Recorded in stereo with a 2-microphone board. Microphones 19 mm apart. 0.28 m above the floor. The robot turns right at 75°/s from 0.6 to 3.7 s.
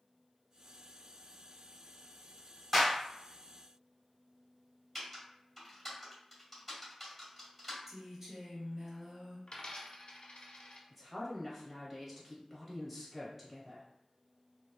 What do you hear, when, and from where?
2.7 s a clap: 5° right (ahead or behind), 1.4 m; by 3.0 s 5° left (ahead or behind), 1.4 m
5.0 s typing on a keyboard: 10° left (ahead or behind), 1.6 m
7.9 s a woman speaking: 15° right (ahead or behind), 1.2 m
9.5 s a dropped coin: 70° left (ahead or behind), 0.7 m
10.9 s a woman speaking: 5° right (ahead or behind), 1.1 m